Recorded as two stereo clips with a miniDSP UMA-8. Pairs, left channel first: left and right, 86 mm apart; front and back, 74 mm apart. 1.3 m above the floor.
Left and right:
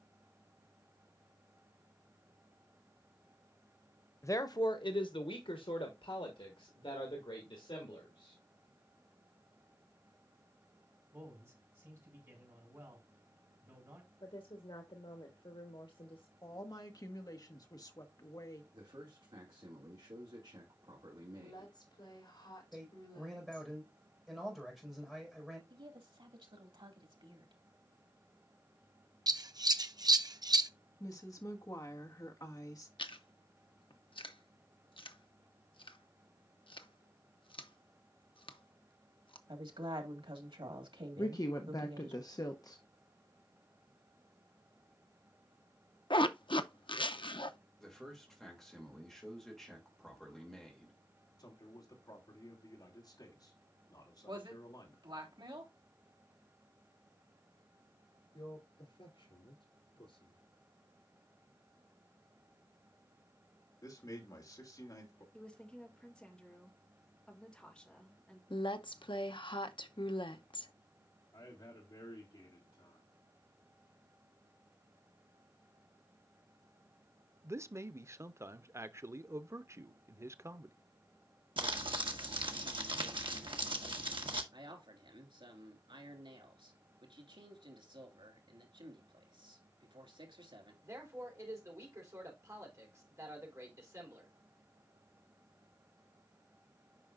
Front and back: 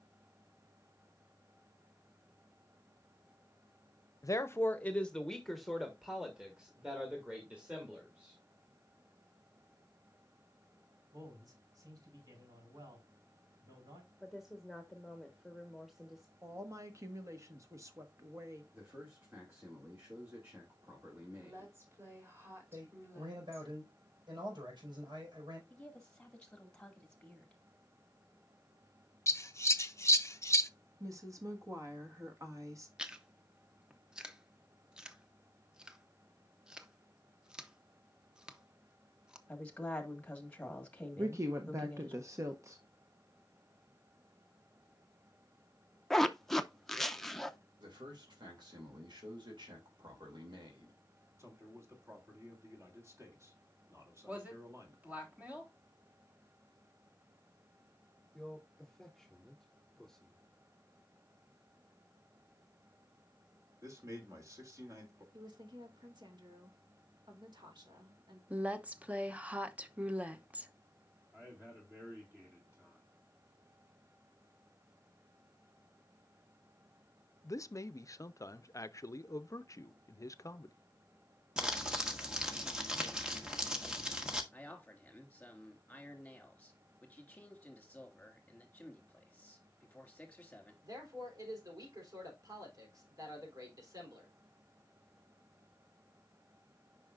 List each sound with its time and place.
4.2 s a man speaking: 35° left, 0.6 m; by 8.4 s 110° left, 3 m
11.1 s a man speaking: 150° right, 5 m
14.2 s a woman speaking: 95° left, 1.4 m
16.4 s a woman speaking: 135° left, 1.3 m
18.7 s a man speaking: 125° right, 2.5 m
21.4 s a woman speaking: 125° left, 4.5 m
22.7 s a man speaking: 175° right, 4.5 m
25.7 s a woman speaking: 75° right, 2 m
29.3 s scissors: 50° right, 0.5 m
31.0 s a woman speaking: 135° left, 1.6 m
33.0 s chewing: 100° left, 0.7 m
39.5 s a woman speaking: 75° right, 1.8 m
41.2 s a woman speaking: 135° left, 0.7 m
46.1 s a zipper: 85° left, 0.5 m
47.8 s a man speaking: 175° left, 2.5 m
51.4 s a man speaking: 130° left, 3 m
54.3 s a man speaking: 115° right, 3.5 m
58.3 s a man speaking: 85° left, 3 m
63.8 s a man speaking: 135° left, 3 m
65.3 s a woman speaking: 170° left, 2 m
68.5 s a woman speaking: 110° left, 0.7 m
71.3 s a man speaking: 120° left, 1.8 m
77.4 s a man speaking: 40° right, 0.6 m
81.6 s crumpling: 100° right, 1.4 m
84.5 s a man speaking: 75° right, 3 m
90.8 s a man speaking: 145° right, 3.5 m